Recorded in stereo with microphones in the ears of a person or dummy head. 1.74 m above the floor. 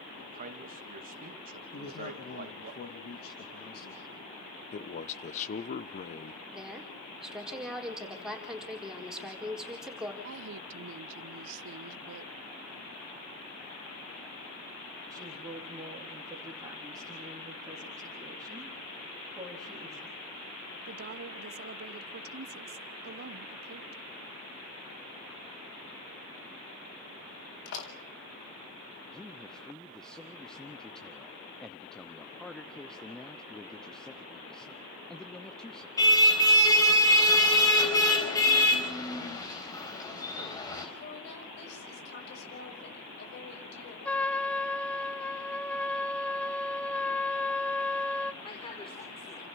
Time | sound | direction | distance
0.1 | a man speaking | 40° right (ahead or behind) | 2 m
1.7 | a man speaking | 50° left (ahead or behind) | 2.5 m
4.7 | a man speaking | 40° left (ahead or behind) | 1.0 m
6.5 | a woman speaking | 5° right (ahead or behind) | 4.5 m
10.2 | a woman speaking | 70° right (ahead or behind) | 0.9 m
15.1 | a woman speaking | 15° right (ahead or behind) | 4 m
20.9 | a woman speaking | 45° right (ahead or behind) | 1.0 m
27.6 | a door slam | 70° left (ahead or behind) | 2.5 m
29.1 | a man speaking | 5° left (ahead or behind) | 0.8 m
36.0 | a car horn | 20° left (ahead or behind) | 4 m
41.0 | a woman speaking | 60° left (ahead or behind) | 7 m
44.0 | a trumpet | 10° left (ahead or behind) | 0.7 m
48.4 | a woman speaking | 30° left (ahead or behind) | 6.5 m